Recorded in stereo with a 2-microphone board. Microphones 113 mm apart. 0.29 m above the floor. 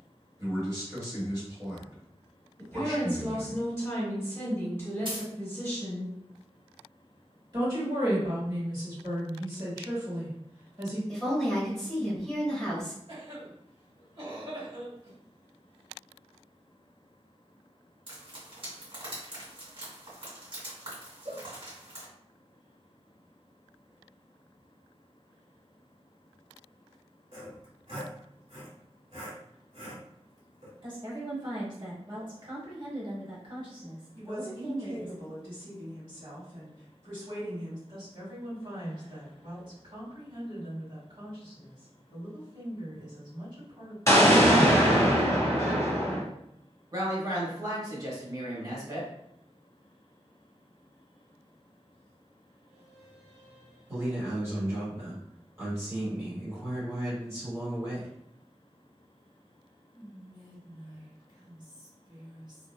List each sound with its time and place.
0.4 s a man speaking: 35° right (ahead or behind), 1.7 m
2.6 s a woman speaking: 20° left (ahead or behind), 1.5 m
5.0 s a dropped coin: 50° right (ahead or behind), 0.8 m
7.5 s a woman speaking: 40° right (ahead or behind), 1.6 m
11.1 s a woman speaking: 5° left (ahead or behind), 1.2 m
13.1 s a cough: 45° right (ahead or behind), 1.9 m
18.1 s frying: 55° right (ahead or behind), 2.0 m
21.2 s a cowbell: 65° right (ahead or behind), 0.8 m
27.3 s sawing: 70° right (ahead or behind), 1.4 m
30.8 s a woman speaking: 45° right (ahead or behind), 1.2 m
34.1 s a woman speaking: 45° right (ahead or behind), 1.6 m
37.9 s a woman speaking: 45° right (ahead or behind), 1.9 m
44.1 s an explosion: 25° left (ahead or behind), 0.7 m
46.9 s a woman speaking: 35° right (ahead or behind), 1.0 m
53.9 s a man speaking: 25° right (ahead or behind), 1.4 m
60.0 s whispering: 40° right (ahead or behind), 1.6 m